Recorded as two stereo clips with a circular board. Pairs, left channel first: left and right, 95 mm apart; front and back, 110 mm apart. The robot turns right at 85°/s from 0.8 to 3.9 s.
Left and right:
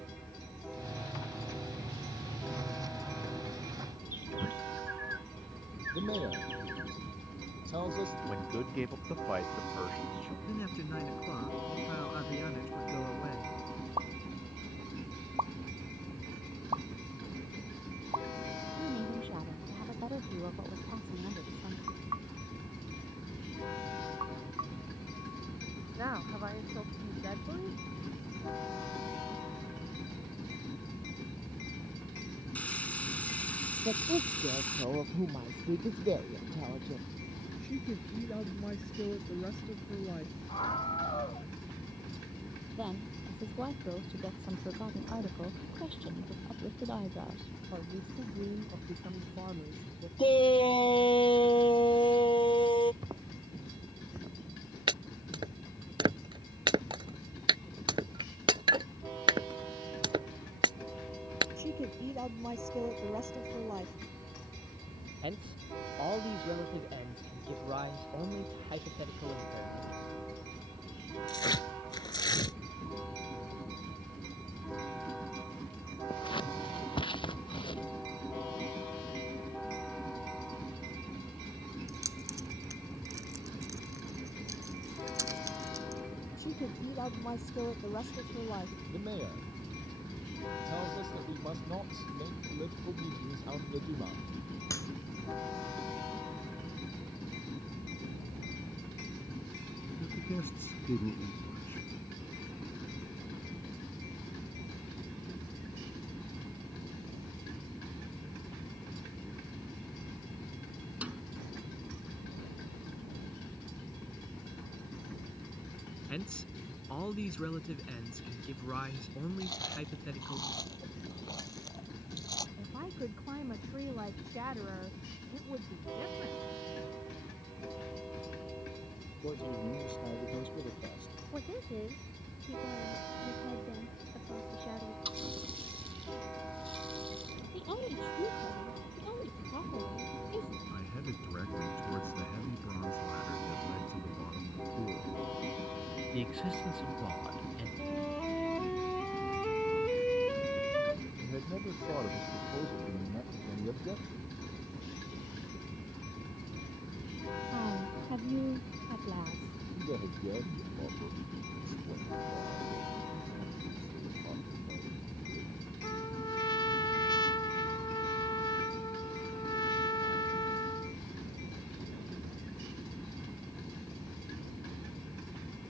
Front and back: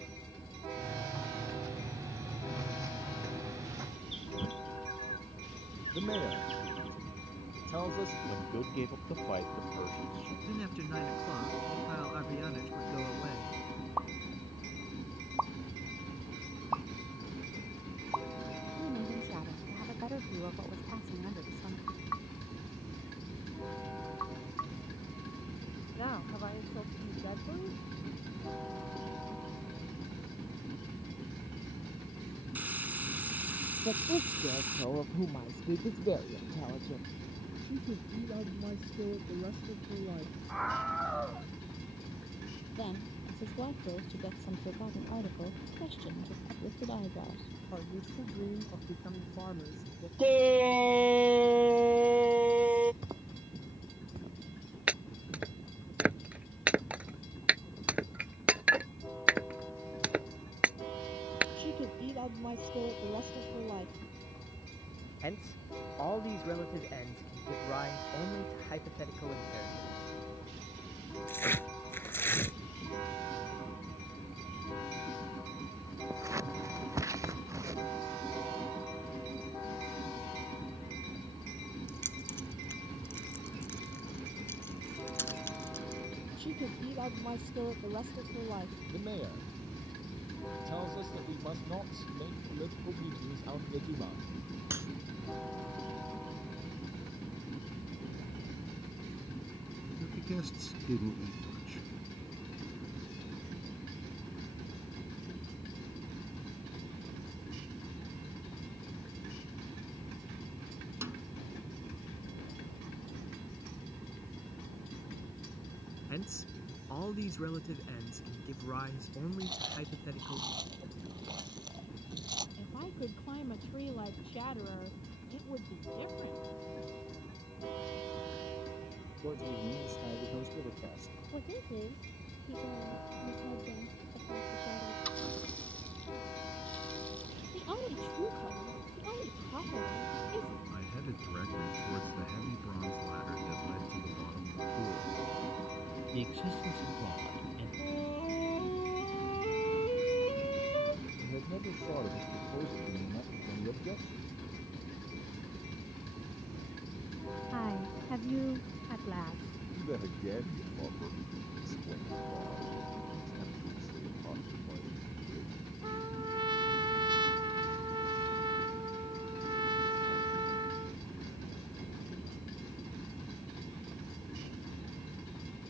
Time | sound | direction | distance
4.1 | a bird | 20° right | ?
5.9 | a man speaking | 110° right | ?
8.3 | a man speaking | 10° right | ?
10.5 | a man speaking | 110° left | ?
14.0 | a pop | 105° right | ?
18.8 | a woman speaking | 120° right | ?
21.9 | knocking | 65° right | ?
26.0 | a woman speaking | 35° right | ?
32.5 | frying | 135° left | ?
33.9 | a woman speaking | 50° right | ?
37.6 | a woman speaking | 170° left | ?
40.5 | a scream | 90° left | ?
42.8 | a woman speaking | 10° right | ?
47.7 | a woman speaking | 60° right | ?
50.2 | a shout | 105° left | ?
53.0 | footsteps | 125° right | ?
54.9 | chopping | 105° right | ?
61.6 | a woman speaking | 145° right | ?
65.2 | a man speaking | 65° right | ?
71.3 | tearing paper | 65° left | ?
76.1 | scissors | 120° left | ?
81.9 | keys jangling | 55° right | ?
86.4 | a woman speaking | 145° left | ?
88.9 | a man speaking | 130° right | ?
94.7 | a clap | 125° left | ?
100.0 | a man speaking | 95° left | ?
111.0 | a snare drum | 145° right | ?
116.1 | a man speaking | 25° left | ?
119.4 | chewing | 135° left | ?
122.6 | a woman speaking | 35° right | ?
129.2 | a man speaking | 120° left | ?
131.3 | a woman speaking | 5° right | ?
135.1 | a running tap | 75° right | ?
137.5 | a woman speaking | 95° left | ?
140.7 | a man speaking | 55° left | ?
146.1 | a man speaking | 175° right | ?
147.8 | a flute | 10° left | ?
151.2 | a man speaking | 10° right | ?
157.5 | a woman speaking | 80° right | ?
159.7 | a man speaking | 90° right | ?
165.8 | a trumpet | 135° left | ?